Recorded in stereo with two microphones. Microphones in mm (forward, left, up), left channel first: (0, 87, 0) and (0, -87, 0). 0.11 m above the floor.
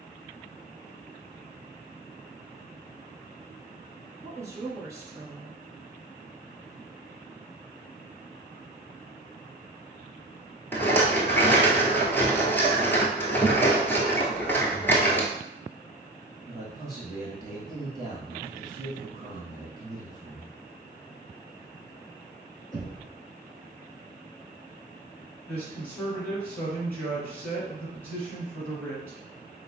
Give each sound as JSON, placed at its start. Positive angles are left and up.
{"t": 4.2, "sound": "a woman speaking", "side_deg": -20, "distance_m": 1.1}
{"t": 10.7, "sound": "a rattle", "side_deg": 10, "distance_m": 0.8}
{"t": 16.5, "sound": "a man speaking", "side_deg": -20, "distance_m": 2.0}
{"t": 22.7, "sound": "knocking", "side_deg": 5, "distance_m": 1.6}
{"t": 25.5, "sound": "a woman speaking", "side_deg": 10, "distance_m": 2.0}